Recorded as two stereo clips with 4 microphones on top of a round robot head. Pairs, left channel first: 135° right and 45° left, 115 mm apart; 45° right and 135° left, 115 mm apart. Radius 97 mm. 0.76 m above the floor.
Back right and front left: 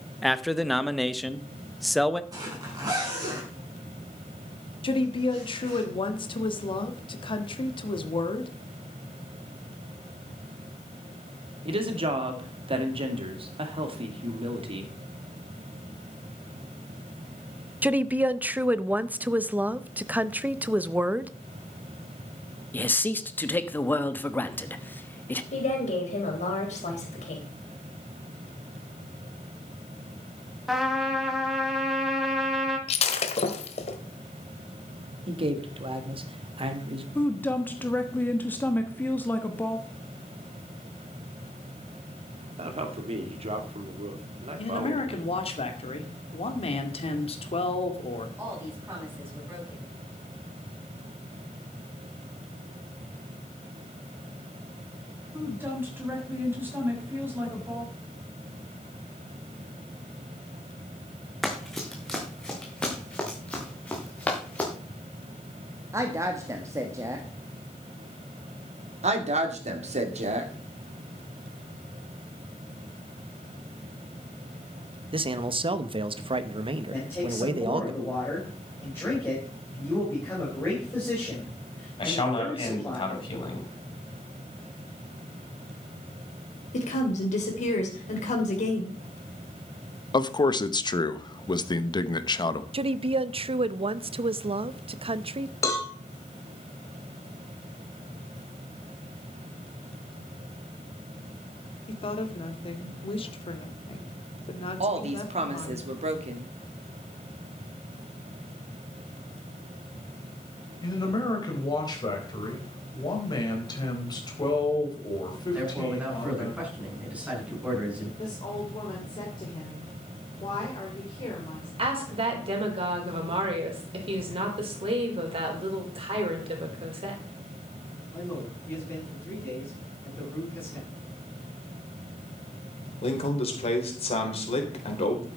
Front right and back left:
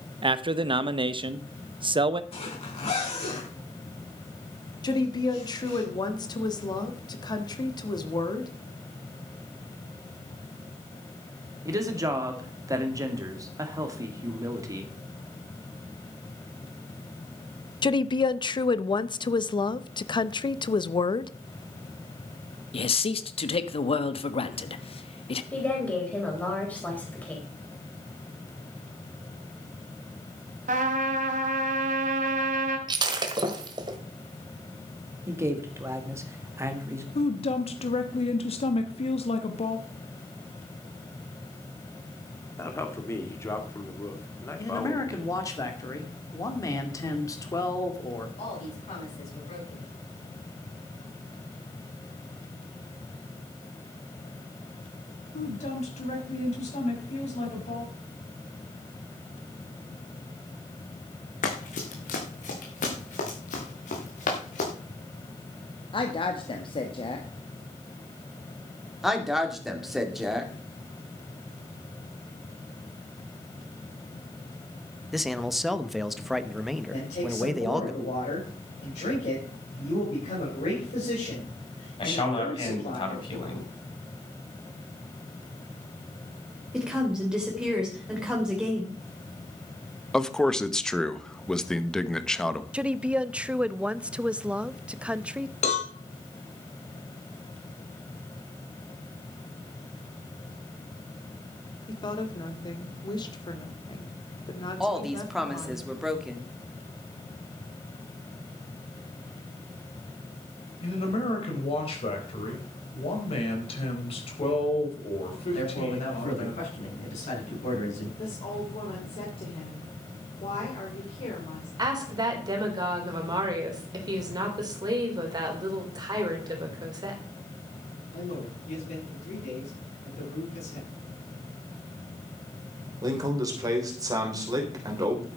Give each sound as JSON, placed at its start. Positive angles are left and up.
{"t": 0.2, "sound": "a man speaking", "azimuth_deg": 135, "distance_m": 0.8}
{"t": 2.3, "sound": "a zipper", "azimuth_deg": -10, "distance_m": 6.5}
{"t": 4.8, "sound": "a woman speaking", "azimuth_deg": -95, "distance_m": 1.6}
{"t": 11.7, "sound": "a woman speaking", "azimuth_deg": 80, "distance_m": 2.5}
{"t": 17.8, "sound": "a woman speaking", "azimuth_deg": -25, "distance_m": 0.8}
{"t": 22.7, "sound": "a man speaking", "azimuth_deg": -65, "distance_m": 1.3}
{"t": 25.5, "sound": "a woman speaking", "azimuth_deg": -125, "distance_m": 4.0}
{"t": 30.7, "sound": "a trumpet", "azimuth_deg": 130, "distance_m": 1.7}
{"t": 32.9, "sound": "breaking glass", "azimuth_deg": -170, "distance_m": 1.3}
{"t": 35.3, "sound": "a man speaking", "azimuth_deg": 75, "distance_m": 2.0}
{"t": 37.1, "sound": "a woman speaking", "azimuth_deg": -65, "distance_m": 1.4}
{"t": 42.6, "sound": "a man speaking", "azimuth_deg": 20, "distance_m": 2.5}
{"t": 44.6, "sound": "a man speaking", "azimuth_deg": -105, "distance_m": 2.5}
{"t": 48.4, "sound": "a woman speaking", "azimuth_deg": -25, "distance_m": 8.0}
{"t": 55.3, "sound": "a woman speaking", "azimuth_deg": -25, "distance_m": 7.0}
{"t": 61.4, "sound": "running footsteps", "azimuth_deg": -45, "distance_m": 3.0}
{"t": 65.9, "sound": "a woman speaking", "azimuth_deg": -15, "distance_m": 1.8}
{"t": 69.0, "sound": "a woman speaking", "azimuth_deg": 50, "distance_m": 2.5}
{"t": 75.1, "sound": "a man speaking", "azimuth_deg": 45, "distance_m": 0.9}
{"t": 76.9, "sound": "a man speaking", "azimuth_deg": -65, "distance_m": 5.0}
{"t": 82.0, "sound": "a man speaking", "azimuth_deg": -90, "distance_m": 5.0}
{"t": 86.7, "sound": "a woman speaking", "azimuth_deg": -140, "distance_m": 2.5}
{"t": 90.1, "sound": "a man speaking", "azimuth_deg": -130, "distance_m": 1.2}
{"t": 92.7, "sound": "a woman speaking", "azimuth_deg": 55, "distance_m": 0.7}
{"t": 95.6, "sound": "a cowbell", "azimuth_deg": -70, "distance_m": 2.5}
{"t": 101.9, "sound": "a woman speaking", "azimuth_deg": -95, "distance_m": 2.0}
{"t": 104.8, "sound": "a woman speaking", "azimuth_deg": 50, "distance_m": 2.0}
{"t": 110.8, "sound": "a man speaking", "azimuth_deg": -80, "distance_m": 4.0}
{"t": 115.5, "sound": "a man speaking", "azimuth_deg": -35, "distance_m": 7.0}
{"t": 118.2, "sound": "a woman speaking", "azimuth_deg": -85, "distance_m": 3.0}
{"t": 121.8, "sound": "a woman speaking", "azimuth_deg": 80, "distance_m": 3.5}
{"t": 128.1, "sound": "a man speaking", "azimuth_deg": -60, "distance_m": 7.5}
{"t": 133.0, "sound": "a man speaking", "azimuth_deg": -165, "distance_m": 3.5}